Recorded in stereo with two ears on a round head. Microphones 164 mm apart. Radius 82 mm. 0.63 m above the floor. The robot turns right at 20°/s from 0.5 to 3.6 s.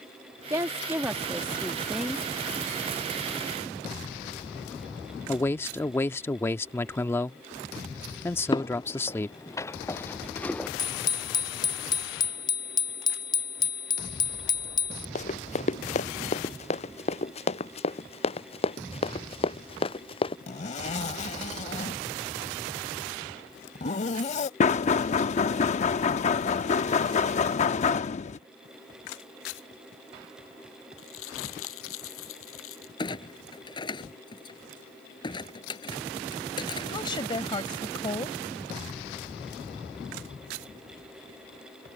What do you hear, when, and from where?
0.5 s a woman speaking: 35° right; by 2.2 s straight ahead
5.3 s a man speaking: 15° left (ahead or behind)
8.5 s footsteps: 25° left (ahead or behind); by 10.7 s 5° left (ahead or behind)
10.8 s a bicycle bell: 25° left (ahead or behind)
15.2 s running footsteps: 40° left (ahead or behind); by 20.4 s 30° left (ahead or behind)
20.5 s a zipper: 35° left (ahead or behind)
24.6 s knocking: 40° left (ahead or behind)
31.0 s crumpling: 80° left
33.0 s a clunk: 25° left (ahead or behind)
36.9 s a woman speaking: 25° left (ahead or behind)